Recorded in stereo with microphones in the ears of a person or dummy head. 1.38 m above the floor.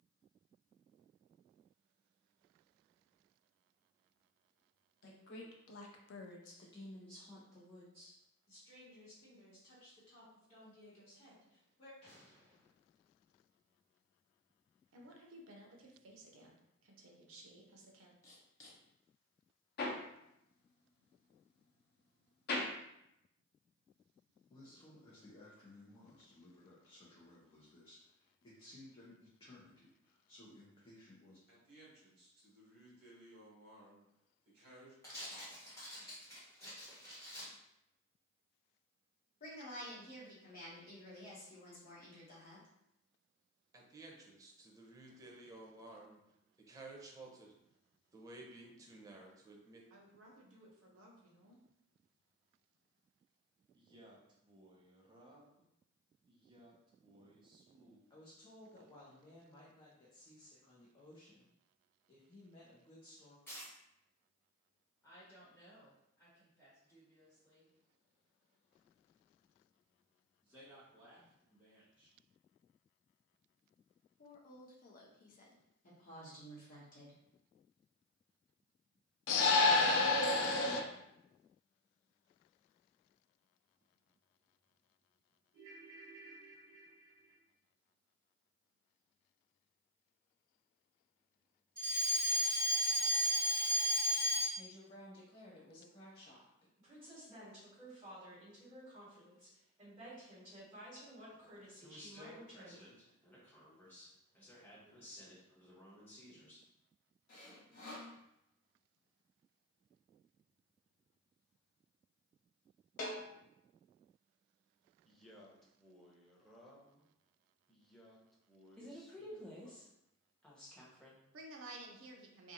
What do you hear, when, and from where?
5.0 s a woman speaking: 60° left (ahead or behind), 1.0 m; by 8.2 s 10° right (ahead or behind), 1.3 m
8.5 s a woman speaking: 35° left (ahead or behind), 1.1 m
12.0 s an explosion: 5° left (ahead or behind), 1.2 m
14.9 s a woman speaking: 75° right (ahead or behind), 0.6 m
18.2 s writing: 20° left (ahead or behind), 0.8 m
19.8 s hammering: 60° left (ahead or behind), 0.6 m
24.5 s a man speaking: 30° left (ahead or behind), 0.6 m
31.5 s a man speaking: 70° right (ahead or behind), 1.2 m
35.0 s tearing paper: 15° left (ahead or behind), 1.2 m
39.4 s a woman speaking: 45° left (ahead or behind), 1.1 m
43.7 s a man speaking: 20° right (ahead or behind), 0.5 m
49.9 s a woman speaking: 75° right (ahead or behind), 0.8 m
53.7 s a man speaking: 25° right (ahead or behind), 0.5 m
58.1 s a woman speaking: 30° left (ahead or behind), 0.6 m
63.5 s a dropped coin: 10° left (ahead or behind), 1.2 m
65.0 s a woman speaking: 15° left (ahead or behind), 1.2 m
70.4 s a man speaking: 5° right (ahead or behind), 0.9 m
74.2 s a woman speaking: 45° left (ahead or behind), 0.5 m
75.8 s a woman speaking: 45° left (ahead or behind), 1.0 m
79.3 s a shout: 85° left, 0.6 m
85.5 s a ringtone: 20° right (ahead or behind), 1.7 m
91.8 s a fire alarm: 20° right (ahead or behind), 1.6 m
94.6 s a woman speaking: 45° left (ahead or behind), 1.0 m
96.8 s a woman speaking: 25° right (ahead or behind), 1.5 m
101.8 s a man speaking: 10° left (ahead or behind), 1.1 m
107.3 s sawing: 65° left (ahead or behind), 1.3 m
113.0 s a snare drum: 50° left (ahead or behind), 1.0 m
115.0 s a man speaking: centre (ahead or behind), 0.5 m
118.8 s a woman speaking: 5° left (ahead or behind), 0.6 m
121.3 s a woman speaking: 70° right (ahead or behind), 0.5 m